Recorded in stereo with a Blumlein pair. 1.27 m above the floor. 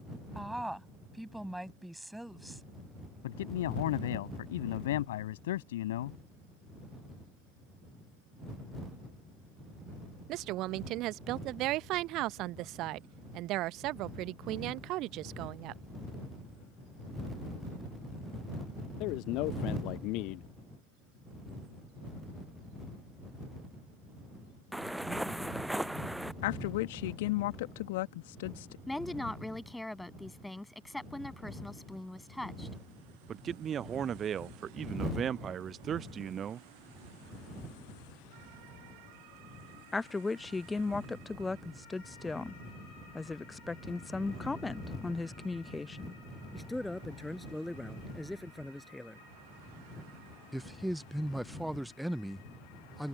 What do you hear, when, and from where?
0.3 s a woman speaking: straight ahead
3.2 s a man speaking: 55° left
10.3 s a woman speaking: 35° right
19.0 s a man speaking: 40° left
24.7 s footsteps: straight ahead
26.4 s a woman speaking: 50° left
28.9 s a woman speaking: 5° left
33.3 s a man speaking: 25° right
39.9 s a woman speaking: 10° left
46.5 s a man speaking: 5° left
50.5 s a man speaking: straight ahead